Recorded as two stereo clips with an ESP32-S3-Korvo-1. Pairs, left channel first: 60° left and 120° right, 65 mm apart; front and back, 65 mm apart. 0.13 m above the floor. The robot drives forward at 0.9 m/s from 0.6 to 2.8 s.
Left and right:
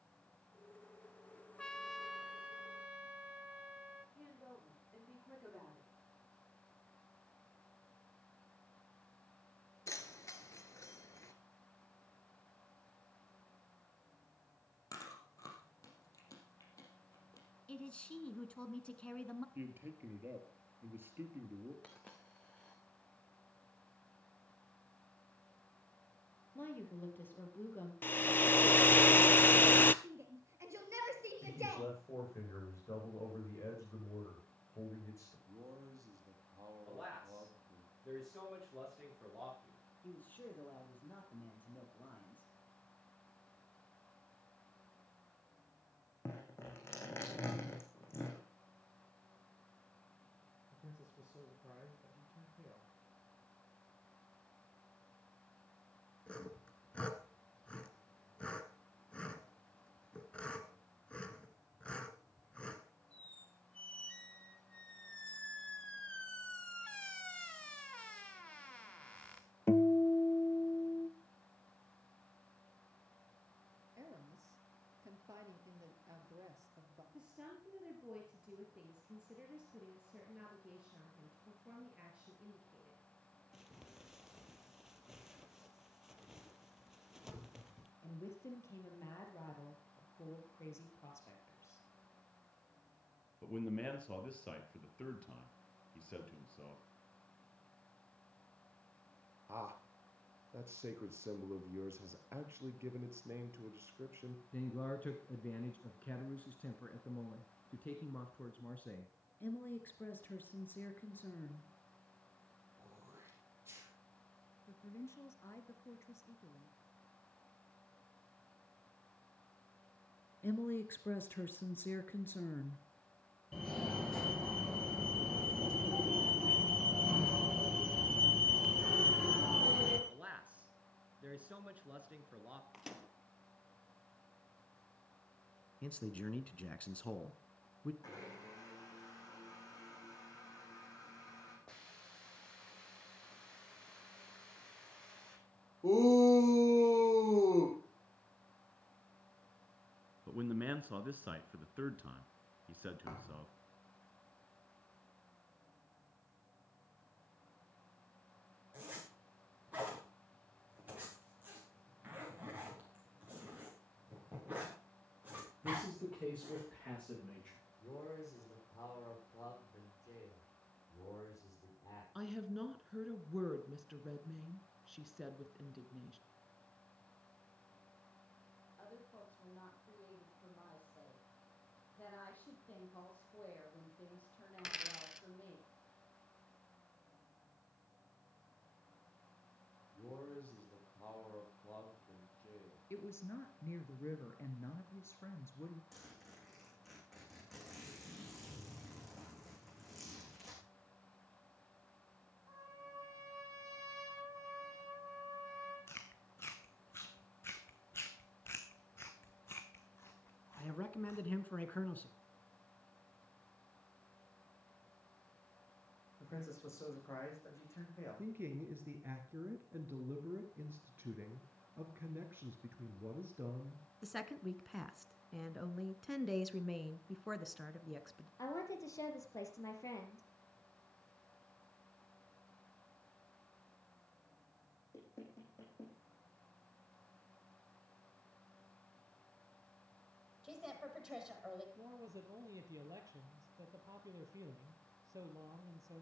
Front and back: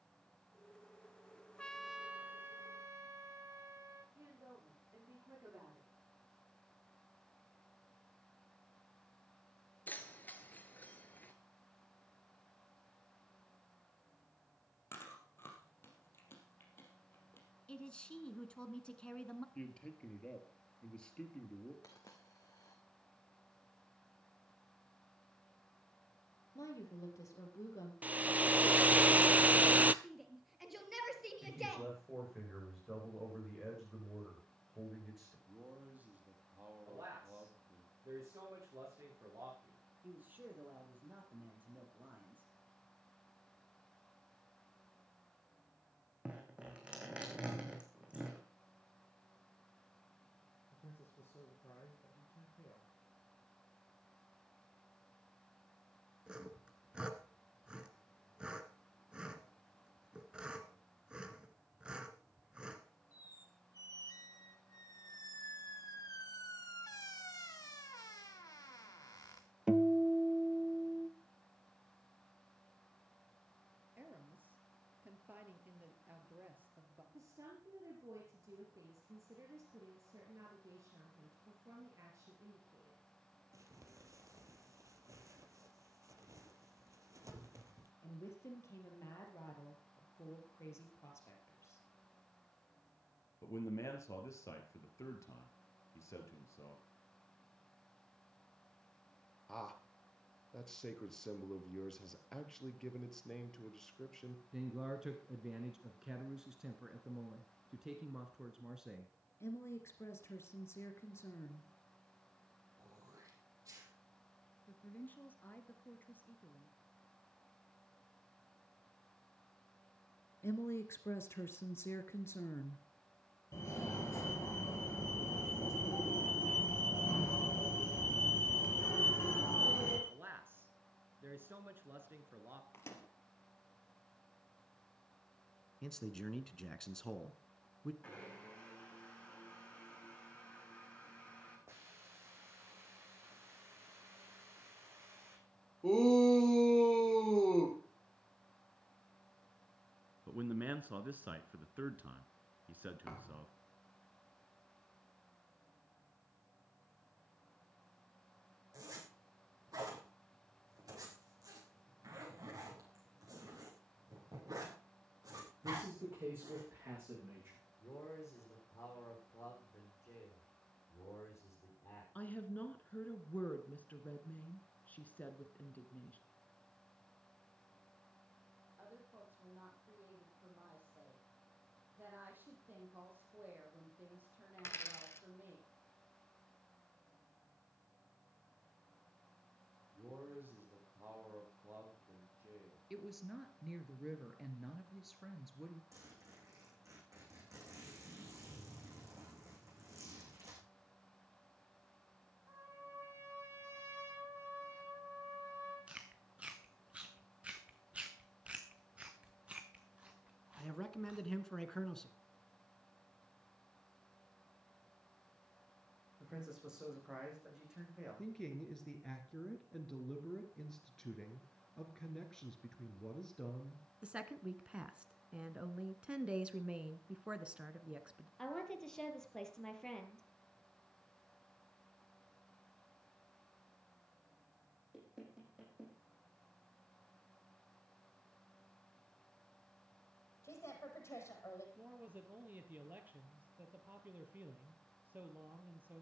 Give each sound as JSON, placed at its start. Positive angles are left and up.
{"t": 1.6, "sound": "a trumpet", "azimuth_deg": 15, "distance_m": 0.7}
{"t": 4.2, "sound": "a woman speaking", "azimuth_deg": 130, "distance_m": 9.5}
{"t": 9.9, "sound": "keys jangling", "azimuth_deg": 50, "distance_m": 1.5}
{"t": 14.9, "sound": "chewing", "azimuth_deg": 45, "distance_m": 3.5}
{"t": 17.7, "sound": "a man speaking", "azimuth_deg": 35, "distance_m": 1.4}
{"t": 19.6, "sound": "a man speaking", "azimuth_deg": -75, "distance_m": 3.0}
{"t": 21.8, "sound": "a dropped coin", "azimuth_deg": -10, "distance_m": 3.0}
{"t": 26.6, "sound": "a woman speaking", "azimuth_deg": 10, "distance_m": 3.5}
{"t": 28.0, "sound": "a hair dryer", "azimuth_deg": 115, "distance_m": 0.5}
{"t": 30.0, "sound": "a shout", "azimuth_deg": -95, "distance_m": 3.0}
{"t": 31.4, "sound": "a man speaking", "azimuth_deg": 95, "distance_m": 8.0}
{"t": 35.5, "sound": "a man speaking", "azimuth_deg": -120, "distance_m": 3.0}
{"t": 36.9, "sound": "a man speaking", "azimuth_deg": 145, "distance_m": 9.0}
{"t": 40.0, "sound": "a man speaking", "azimuth_deg": 120, "distance_m": 4.0}
{"t": 46.2, "sound": "dripping", "azimuth_deg": 110, "distance_m": 3.0}
{"t": 50.7, "sound": "a man speaking", "azimuth_deg": -40, "distance_m": 3.0}
{"t": 56.3, "sound": "sawing", "azimuth_deg": 115, "distance_m": 1.8}
{"t": 63.1, "sound": "a squeak", "azimuth_deg": -10, "distance_m": 1.7}
{"t": 69.7, "sound": "a guitar", "azimuth_deg": 105, "distance_m": 1.1}
{"t": 74.0, "sound": "a woman speaking", "azimuth_deg": -125, "distance_m": 2.5}
{"t": 77.1, "sound": "a woman speaking", "azimuth_deg": 170, "distance_m": 3.0}
{"t": 83.5, "sound": "crumpling", "azimuth_deg": 160, "distance_m": 2.0}
{"t": 88.0, "sound": "a woman speaking", "azimuth_deg": 30, "distance_m": 3.0}
{"t": 93.4, "sound": "a man speaking", "azimuth_deg": -5, "distance_m": 3.0}
{"t": 99.5, "sound": "a man speaking", "azimuth_deg": -85, "distance_m": 2.0}
{"t": 104.5, "sound": "a man speaking", "azimuth_deg": 105, "distance_m": 1.5}
{"t": 109.4, "sound": "a woman speaking", "azimuth_deg": 15, "distance_m": 2.0}
{"t": 112.8, "sound": "throat clearing", "azimuth_deg": -165, "distance_m": 3.5}
{"t": 114.7, "sound": "a woman speaking", "azimuth_deg": 45, "distance_m": 1.6}
{"t": 120.4, "sound": "a woman speaking", "azimuth_deg": 20, "distance_m": 1.6}
{"t": 123.5, "sound": "a fire alarm", "azimuth_deg": -20, "distance_m": 4.0}
{"t": 130.1, "sound": "a man speaking", "azimuth_deg": -170, "distance_m": 1.6}
{"t": 132.7, "sound": "a microwave", "azimuth_deg": -35, "distance_m": 1.9}
{"t": 135.8, "sound": "a man speaking", "azimuth_deg": 60, "distance_m": 1.1}
{"t": 138.0, "sound": "a blender", "azimuth_deg": 70, "distance_m": 9.5}
{"t": 141.7, "sound": "a hiss", "azimuth_deg": 135, "distance_m": 3.0}
{"t": 145.8, "sound": "a shout", "azimuth_deg": 75, "distance_m": 3.5}
{"t": 150.3, "sound": "a man speaking", "azimuth_deg": -150, "distance_m": 1.2}
{"t": 153.1, "sound": "a thud", "azimuth_deg": 70, "distance_m": 3.5}
{"t": 158.7, "sound": "a zipper", "azimuth_deg": 180, "distance_m": 7.0}
{"t": 165.6, "sound": "a man speaking", "azimuth_deg": 135, "distance_m": 9.5}
{"t": 167.8, "sound": "a man speaking", "azimuth_deg": 35, "distance_m": 6.5}
{"t": 172.2, "sound": "a woman speaking", "azimuth_deg": -40, "distance_m": 1.7}
{"t": 178.8, "sound": "a woman speaking", "azimuth_deg": 125, "distance_m": 5.0}
{"t": 184.6, "sound": "a dropped coin", "azimuth_deg": -40, "distance_m": 1.1}
{"t": 189.9, "sound": "a man speaking", "azimuth_deg": 125, "distance_m": 5.0}
{"t": 192.9, "sound": "a woman speaking", "azimuth_deg": 90, "distance_m": 1.9}
{"t": 195.9, "sound": "a zipper", "azimuth_deg": 150, "distance_m": 10.0}
{"t": 202.5, "sound": "a trumpet", "azimuth_deg": -140, "distance_m": 5.0}
{"t": 205.9, "sound": "chewing", "azimuth_deg": 110, "distance_m": 1.8}
{"t": 210.6, "sound": "a man speaking", "azimuth_deg": 70, "distance_m": 1.3}
{"t": 216.2, "sound": "a man speaking", "azimuth_deg": 100, "distance_m": 6.5}
{"t": 218.2, "sound": "a man speaking", "azimuth_deg": -80, "distance_m": 2.0}
{"t": 224.0, "sound": "a woman speaking", "azimuth_deg": 155, "distance_m": 1.1}
{"t": 228.4, "sound": "a woman speaking", "azimuth_deg": 80, "distance_m": 2.5}
{"t": 234.9, "sound": "knocking", "azimuth_deg": 100, "distance_m": 4.5}
{"t": 240.4, "sound": "a woman speaking", "azimuth_deg": -35, "distance_m": 4.0}
{"t": 241.8, "sound": "a man speaking", "azimuth_deg": -125, "distance_m": 2.5}